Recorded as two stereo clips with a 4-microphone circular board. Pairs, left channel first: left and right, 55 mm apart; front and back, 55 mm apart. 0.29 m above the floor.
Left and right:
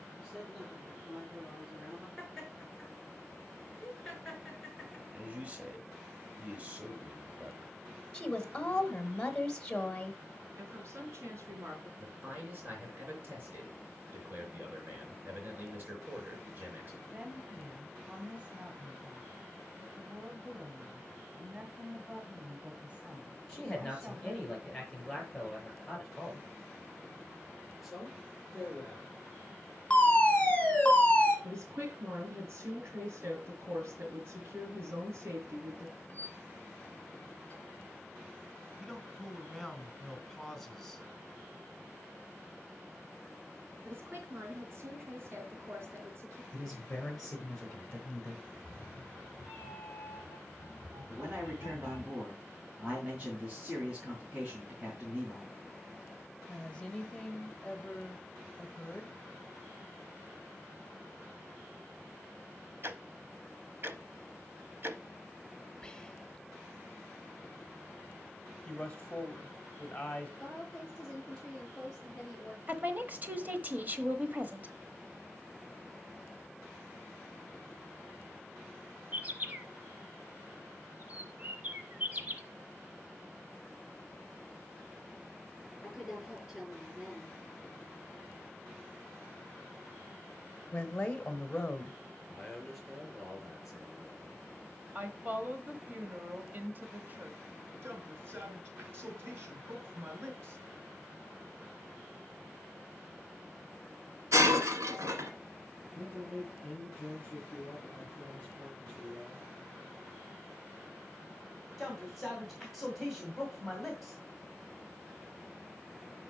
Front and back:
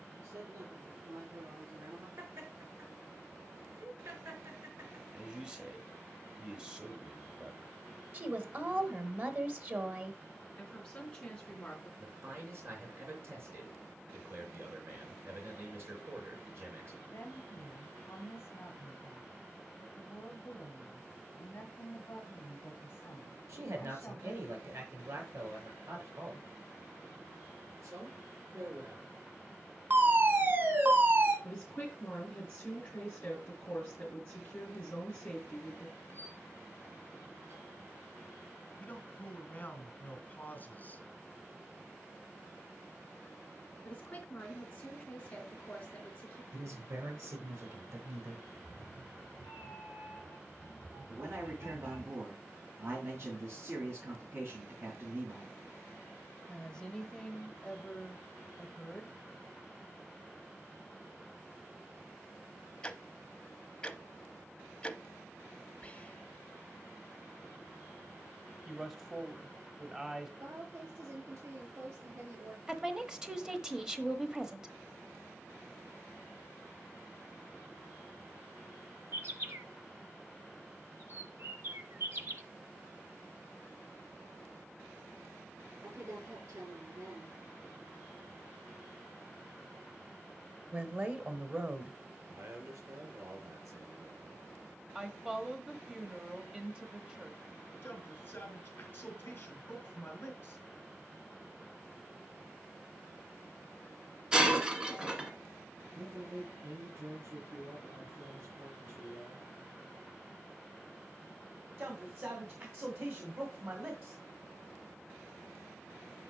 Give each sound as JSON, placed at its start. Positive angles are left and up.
{"t": 0.2, "sound": "a man speaking", "azimuth_deg": 180, "distance_m": 5.0}
{"t": 2.2, "sound": "laughter", "azimuth_deg": 170, "distance_m": 4.5}
{"t": 5.1, "sound": "a man speaking", "azimuth_deg": -120, "distance_m": 1.2}
{"t": 8.1, "sound": "a woman speaking", "azimuth_deg": 150, "distance_m": 1.3}
{"t": 10.6, "sound": "a woman speaking", "azimuth_deg": -70, "distance_m": 3.5}
{"t": 12.0, "sound": "a man speaking", "azimuth_deg": -145, "distance_m": 4.0}
{"t": 17.1, "sound": "a woman speaking", "azimuth_deg": -25, "distance_m": 1.7}
{"t": 23.5, "sound": "a man speaking", "azimuth_deg": 170, "distance_m": 5.0}
{"t": 27.8, "sound": "a man speaking", "azimuth_deg": -175, "distance_m": 6.5}
{"t": 29.9, "sound": "a fire alarm", "azimuth_deg": 150, "distance_m": 3.0}
{"t": 31.4, "sound": "a woman speaking", "azimuth_deg": -50, "distance_m": 4.5}
{"t": 36.1, "sound": "a squeak", "azimuth_deg": 155, "distance_m": 4.5}
{"t": 38.8, "sound": "a man speaking", "azimuth_deg": 0, "distance_m": 1.6}
{"t": 43.9, "sound": "a woman speaking", "azimuth_deg": -60, "distance_m": 3.5}
{"t": 46.5, "sound": "a man speaking", "azimuth_deg": 170, "distance_m": 5.5}
{"t": 48.5, "sound": "a cat meowing", "azimuth_deg": -160, "distance_m": 4.5}
{"t": 51.1, "sound": "a man speaking", "azimuth_deg": -160, "distance_m": 3.0}
{"t": 56.5, "sound": "a woman speaking", "azimuth_deg": 55, "distance_m": 0.9}
{"t": 62.8, "sound": "ticking", "azimuth_deg": -65, "distance_m": 0.8}
{"t": 65.8, "sound": "whispering", "azimuth_deg": 30, "distance_m": 1.0}
{"t": 68.7, "sound": "a man speaking", "azimuth_deg": 130, "distance_m": 1.3}
{"t": 70.4, "sound": "a woman speaking", "azimuth_deg": 170, "distance_m": 6.0}
{"t": 72.7, "sound": "a woman speaking", "azimuth_deg": -110, "distance_m": 1.1}
{"t": 79.1, "sound": "a bird", "azimuth_deg": -145, "distance_m": 1.6}
{"t": 85.8, "sound": "a woman speaking", "azimuth_deg": -175, "distance_m": 6.5}
{"t": 90.7, "sound": "a woman speaking", "azimuth_deg": 145, "distance_m": 1.3}
{"t": 92.3, "sound": "a man speaking", "azimuth_deg": 175, "distance_m": 4.5}
{"t": 95.0, "sound": "a woman speaking", "azimuth_deg": -115, "distance_m": 1.3}
{"t": 97.8, "sound": "a man speaking", "azimuth_deg": -50, "distance_m": 4.0}
{"t": 104.3, "sound": "breaking glass", "azimuth_deg": -105, "distance_m": 1.4}
{"t": 105.9, "sound": "a man speaking", "azimuth_deg": 160, "distance_m": 4.0}
{"t": 111.8, "sound": "a man speaking", "azimuth_deg": 180, "distance_m": 2.0}